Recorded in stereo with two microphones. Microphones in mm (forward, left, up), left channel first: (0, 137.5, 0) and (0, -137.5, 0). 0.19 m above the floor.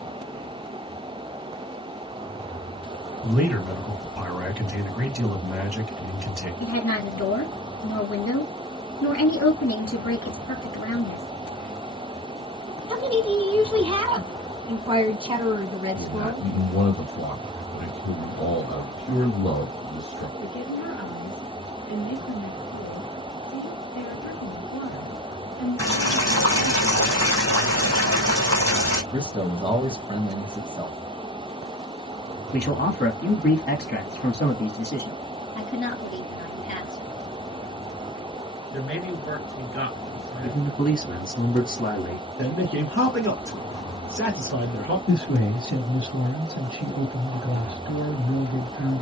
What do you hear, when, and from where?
3.2 s a man speaking: centre (ahead or behind), 1.6 m
6.6 s a woman speaking: 60° left (ahead or behind), 3 m
12.9 s a woman speaking: 20° right (ahead or behind), 1.1 m
15.9 s a man speaking: 45° left (ahead or behind), 1.7 m
20.4 s a woman speaking: 60° left (ahead or behind), 2 m
25.8 s boiling: 65° left (ahead or behind), 3 m
29.1 s a man speaking: 20° right (ahead or behind), 1.0 m
32.5 s a man speaking: 35° left (ahead or behind), 1.2 m
35.5 s a woman speaking: 30° left (ahead or behind), 1.3 m
38.7 s a man speaking: 40° right (ahead or behind), 1.9 m
40.4 s a man speaking: 30° left (ahead or behind), 1.2 m
42.4 s a man speaking: 55° left (ahead or behind), 2 m
45.1 s a man speaking: 55° left (ahead or behind), 3 m